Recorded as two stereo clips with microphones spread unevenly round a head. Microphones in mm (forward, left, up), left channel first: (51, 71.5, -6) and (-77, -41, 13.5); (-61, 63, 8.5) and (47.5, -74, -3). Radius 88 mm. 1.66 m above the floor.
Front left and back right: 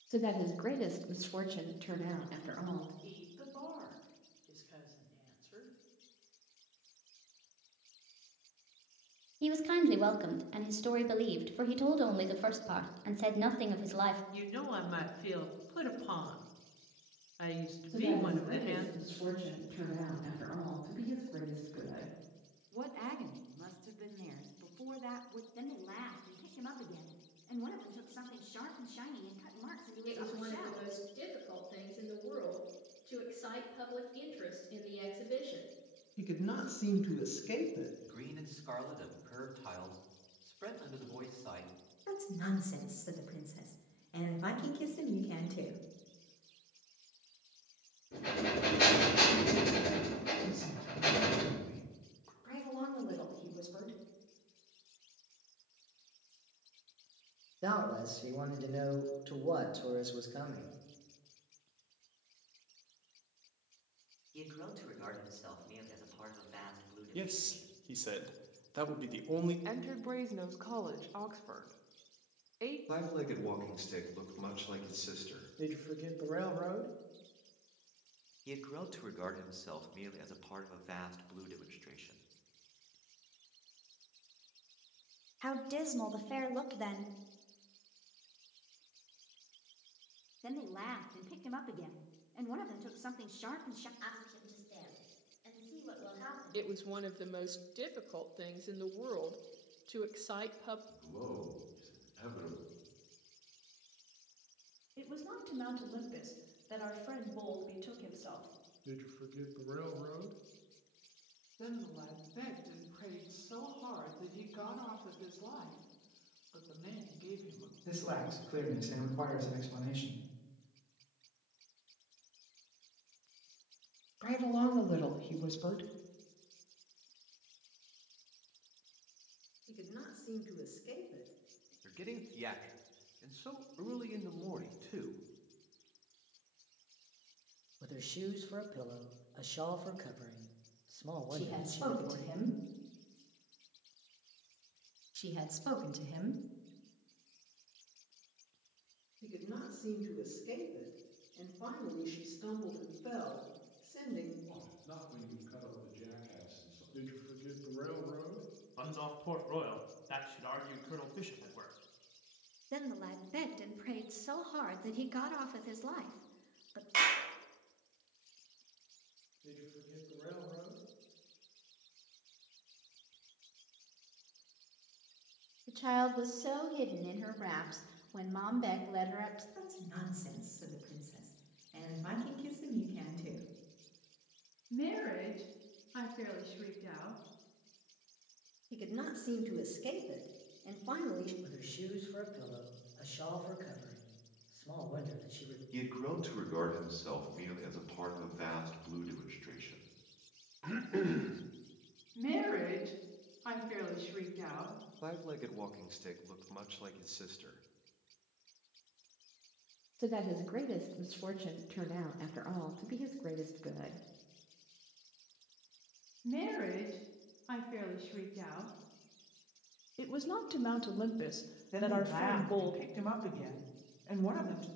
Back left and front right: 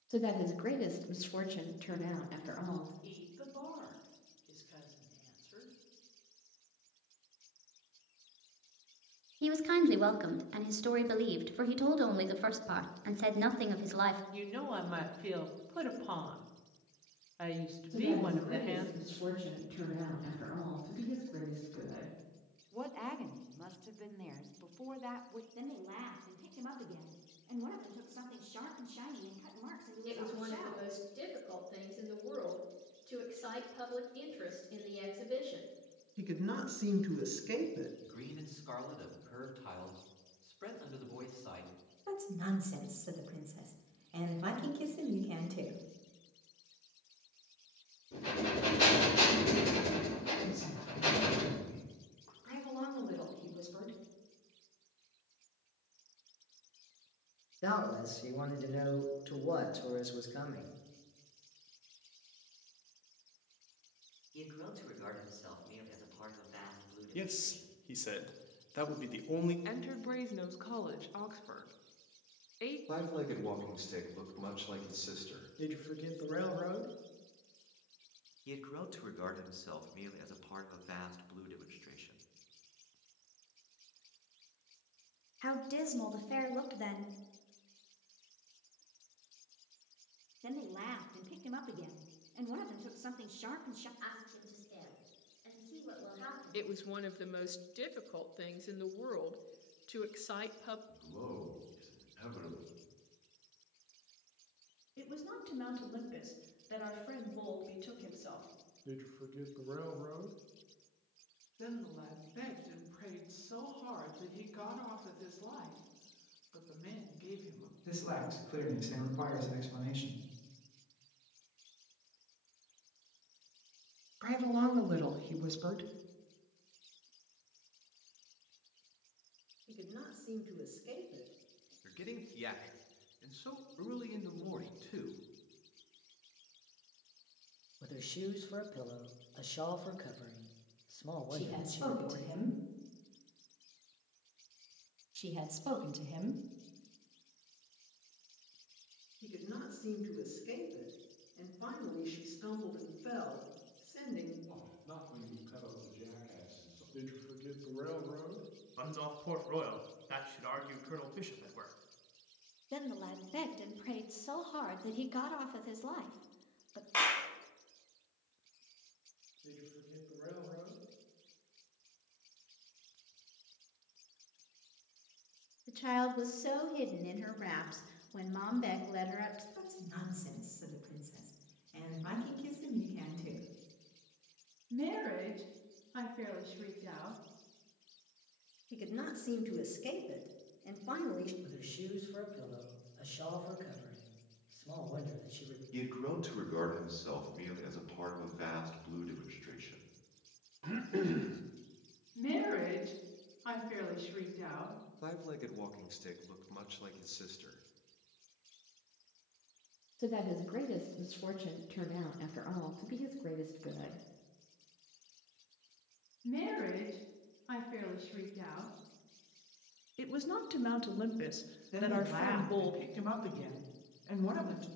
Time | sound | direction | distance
0.1 | a woman speaking | 75° left | 0.7 m
3.0 | a woman speaking | 140° left | 2.5 m
9.4 | a woman speaking | 80° right | 0.6 m
14.3 | a woman speaking | 35° left | 1.1 m
17.9 | a woman speaking | 145° left | 3 m
22.7 | a woman speaking | 145° right | 0.8 m
25.6 | a woman speaking | 5° left | 0.9 m
30.1 | a woman speaking | 60° left | 2 m
36.2 | a woman speaking | 15° right | 1.1 m
38.0 | a man speaking | 140° left | 3 m
42.1 | a woman speaking | 10° left | 1.5 m
48.1 | breathing | 75° left | 4 m
50.4 | a man speaking | 130° left | 1.2 m
52.4 | a woman speaking | 110° left | 3.5 m
57.6 | a man speaking | 160° left | 1.6 m
64.3 | a man speaking | 135° left | 3.5 m
67.1 | a man speaking | 170° left | 0.8 m
69.7 | a woman speaking | 150° left | 0.8 m
72.9 | a man speaking | 65° left | 2 m
75.6 | a man speaking | 145° left | 1.3 m
78.5 | a man speaking | 130° left | 1.0 m
85.4 | a woman speaking | 135° left | 1.0 m
90.4 | a woman speaking | 55° right | 0.6 m
94.0 | a woman speaking | 85° left | 4 m
96.5 | a woman speaking | 155° left | 0.6 m
100.9 | a man speaking | 105° left | 2.5 m
105.0 | a woman speaking | 150° left | 3 m
108.8 | a man speaking | 130° right | 1.2 m
111.6 | a woman speaking | 105° left | 2.5 m
117.8 | a man speaking | 105° left | 5 m
124.2 | a woman speaking | 20° right | 0.9 m
129.7 | a woman speaking | 10° left | 1.5 m
131.8 | a man speaking | 145° left | 1.1 m
137.8 | a man speaking | straight behind | 0.7 m
141.3 | a woman speaking | 110° left | 4 m
145.2 | a woman speaking | 110° right | 0.8 m
149.2 | a woman speaking | 110° left | 4 m
154.4 | a man speaking | 75° left | 3 m
156.9 | a man speaking | 45° left | 2 m
158.8 | a man speaking | 20° right | 1.1 m
162.7 | a woman speaking | 175° right | 0.8 m
166.9 | a clap | 155° right | 1.0 m
169.4 | a man speaking | 100° left | 4.5 m
175.7 | a woman speaking | 160° left | 1.0 m
179.6 | a woman speaking | 135° left | 4.5 m
184.7 | a woman speaking | straight ahead | 2 m
188.7 | a woman speaking | 170° left | 1.3 m
191.4 | a man speaking | 80° left | 3 m
195.7 | a man speaking | 125° left | 2.5 m
200.6 | throat clearing | 75° right | 0.8 m
202.2 | a woman speaking | 140° left | 4 m
205.0 | a man speaking | 140° left | 0.9 m
210.0 | a woman speaking | 150° left | 0.7 m
216.2 | a woman speaking | 130° left | 1.2 m
220.0 | a woman speaking | 110° left | 0.8 m
221.7 | a woman speaking | 120° left | 1.7 m